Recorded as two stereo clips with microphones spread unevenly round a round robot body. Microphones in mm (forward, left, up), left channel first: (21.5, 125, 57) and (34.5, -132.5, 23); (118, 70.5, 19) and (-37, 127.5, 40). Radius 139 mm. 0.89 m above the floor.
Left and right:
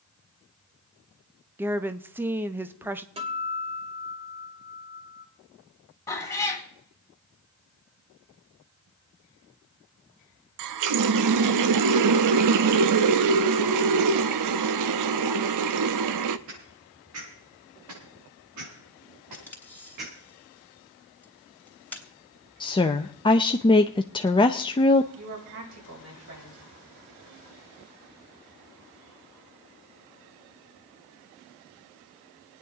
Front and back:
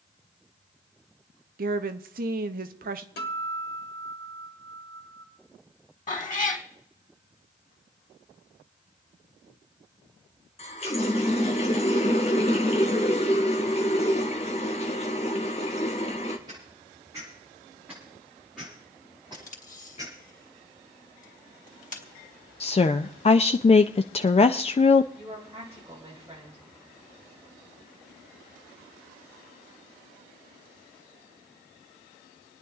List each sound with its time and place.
1.6 s a woman speaking: 165° right, 0.7 m
3.2 s a guitar: 20° right, 2.5 m
6.1 s a cat meowing: 15° left, 2.5 m
10.6 s a running tap: 90° right, 0.7 m
16.5 s footsteps: 125° right, 7.5 m; by 20.1 s 90° right, 4.5 m
19.3 s tape being pulled: 10° left, 3 m
22.6 s a woman speaking: 20° left, 0.6 m
25.1 s a woman speaking: 120° right, 5.5 m